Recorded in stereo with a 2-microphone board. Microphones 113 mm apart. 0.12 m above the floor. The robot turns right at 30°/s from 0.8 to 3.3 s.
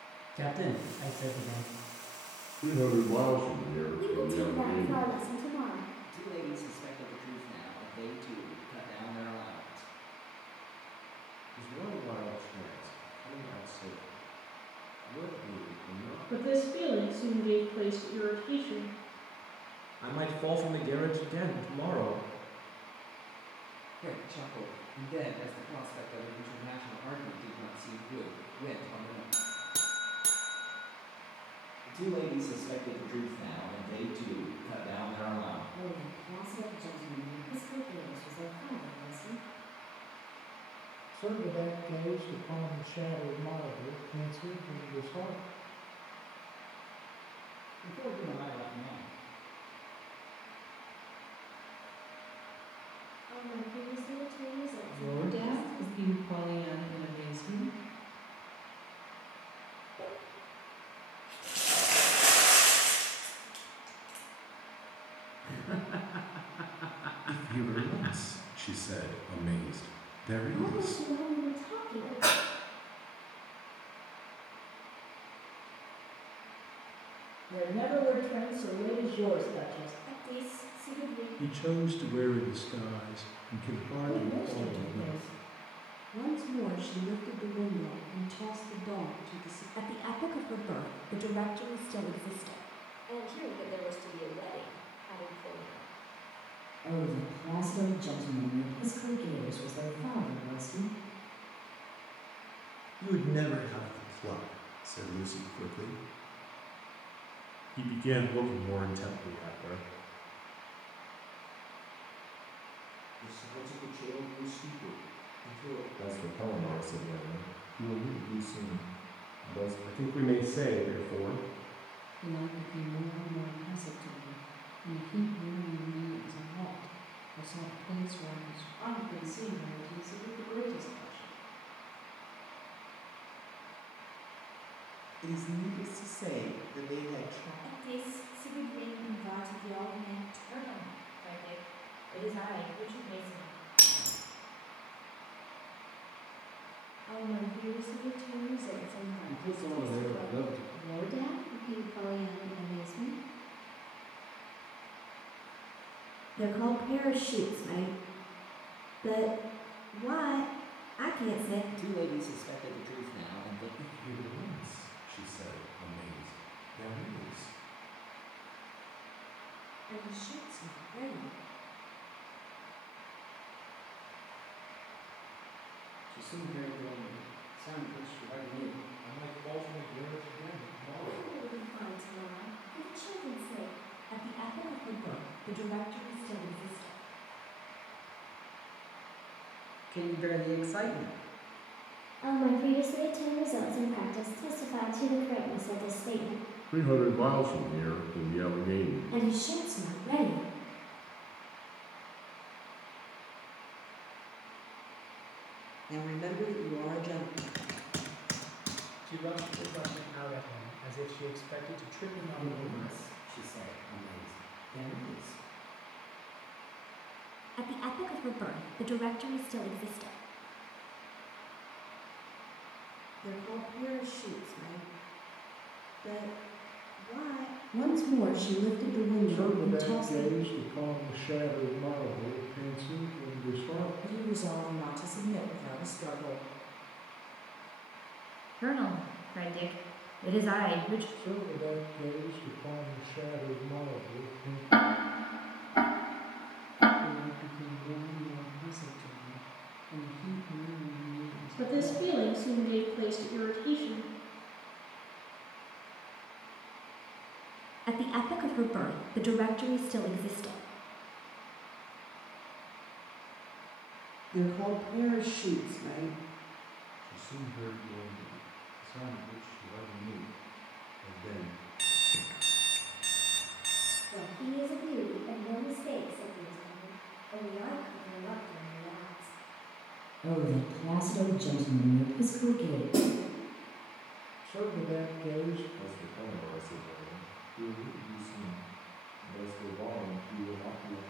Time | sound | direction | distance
0.3 | a man speaking | 25° right (ahead or behind) | 2.0 m
2.6 | a man speaking | 50° left (ahead or behind) | 2.5 m
4.0 | a woman speaking | 55° left (ahead or behind) | 2.5 m
6.0 | a man speaking | centre (ahead or behind) | 2.5 m
11.6 | a man speaking | 20° right (ahead or behind) | 1.5 m
16.3 | a woman speaking | 25° right (ahead or behind) | 1.4 m
20.0 | a man speaking | 30° right (ahead or behind) | 1.3 m
24.0 | a woman speaking | 10° right (ahead or behind) | 2 m
29.3 | a buzzer | 45° left (ahead or behind) | 0.6 m
31.9 | a man speaking | 35° left (ahead or behind) | 3.5 m
35.7 | a woman speaking | 55° right (ahead or behind) | 2.5 m
41.1 | a man speaking | 35° left (ahead or behind) | 1.9 m
47.8 | a man speaking | 15° left (ahead or behind) | 2.5 m
53.3 | a woman speaking | 5° left (ahead or behind) | 2 m
54.9 | a woman speaking | 60° right (ahead or behind) | 2 m
60.0 | crumpling | 5° right (ahead or behind) | 3 m
65.4 | laughter | 20° left (ahead or behind) | 1.1 m
67.3 | a man speaking | centre (ahead or behind) | 1.3 m
70.5 | a woman speaking | 35° right (ahead or behind) | 3 m
72.2 | breathing | 25° left (ahead or behind) | 1.2 m
77.5 | a woman speaking | 50° right (ahead or behind) | 2.5 m
80.1 | a woman speaking | 25° right (ahead or behind) | 1.7 m
81.4 | a man speaking | 5° right (ahead or behind) | 1.3 m
84.0 | a woman speaking | 50° left (ahead or behind) | 2 m
86.1 | a woman speaking | centre (ahead or behind) | 1.2 m
89.8 | a woman speaking | 40° left (ahead or behind) | 1.4 m
93.1 | a woman speaking | 25° left (ahead or behind) | 2 m
96.8 | a woman speaking | 45° right (ahead or behind) | 2.5 m
103.0 | a man speaking | 20° left (ahead or behind) | 1.3 m
107.8 | a man speaking | 20° left (ahead or behind) | 1.2 m
113.2 | a man speaking | 30° right (ahead or behind) | 1.5 m
116.0 | a man speaking | 25° left (ahead or behind) | 1.9 m
119.8 | a man speaking | 20° left (ahead or behind) | 1.2 m
122.2 | a woman speaking | 45° left (ahead or behind) | 1.9 m
128.8 | a woman speaking | 25° left (ahead or behind) | 2.5 m
135.2 | a woman speaking | 30° right (ahead or behind) | 1.5 m
137.6 | a woman speaking | 55° right (ahead or behind) | 2 m
140.5 | a woman speaking | 60° left (ahead or behind) | 3 m
143.8 | breaking glass | 15° left (ahead or behind) | 0.9 m
147.1 | a woman speaking | 55° left (ahead or behind) | 2 m
149.3 | a man speaking | 40° right (ahead or behind) | 1.7 m
150.7 | a woman speaking | 25° left (ahead or behind) | 2.5 m
156.4 | a woman speaking | 15° left (ahead or behind) | 1.1 m
161.7 | a man speaking | 40° left (ahead or behind) | 1.5 m
163.8 | a man speaking | 15° right (ahead or behind) | 2.5 m
169.9 | a woman speaking | 5° left (ahead or behind) | 2 m
176.1 | a man speaking | 40° right (ahead or behind) | 3 m
179.0 | a man speaking | 5° right (ahead or behind) | 3.5 m
181.0 | a woman speaking | 40° right (ahead or behind) | 3.5 m
184.1 | a woman speaking | 60° left (ahead or behind) | 3 m
189.9 | a woman speaking | 20° left (ahead or behind) | 1.3 m
192.2 | a woman speaking | 20° left (ahead or behind) | 2.5 m
196.7 | a man speaking | 20° left (ahead or behind) | 1.1 m
199.1 | a woman speaking | 35° right (ahead or behind) | 3.5 m
205.9 | a woman speaking | 5° left (ahead or behind) | 1.8 m
207.4 | typing on a keyboard | 20° right (ahead or behind) | 0.6 m
209.1 | a man speaking | 35° right (ahead or behind) | 1.5 m
212.2 | a man speaking | 20° right (ahead or behind) | 2.5 m
217.6 | a woman speaking | 5° left (ahead or behind) | 1.1 m
223.2 | a woman speaking | 30° left (ahead or behind) | 1.4 m
227.7 | a woman speaking | 30° left (ahead or behind) | 1.5 m
229.3 | a man speaking | 15° right (ahead or behind) | 1.4 m
234.0 | a woman speaking | 25° right (ahead or behind) | 2 m
238.6 | a woman speaking | 15° right (ahead or behind) | 1.2 m
241.2 | a man speaking | 45° right (ahead or behind) | 1.7 m
244.7 | ticking | 40° left (ahead or behind) | 0.5 m
247.0 | a woman speaking | 5° right (ahead or behind) | 2 m
251.6 | a woman speaking | 25° right (ahead or behind) | 2 m
257.9 | a woman speaking | 5° right (ahead or behind) | 1.2 m
264.3 | a woman speaking | 45° right (ahead or behind) | 1.8 m
267.0 | a man speaking | 15° right (ahead or behind) | 1.6 m
271.8 | an alarm clock | centre (ahead or behind) | 1.3 m
274.1 | a woman speaking | 5° left (ahead or behind) | 2.5 m
280.2 | a woman speaking | 55° left (ahead or behind) | 3.5 m
282.9 | a snare drum | 45° left (ahead or behind) | 3 m
284.4 | a man speaking | 5° right (ahead or behind) | 3 m
285.8 | a man speaking | 25° right (ahead or behind) | 2.5 m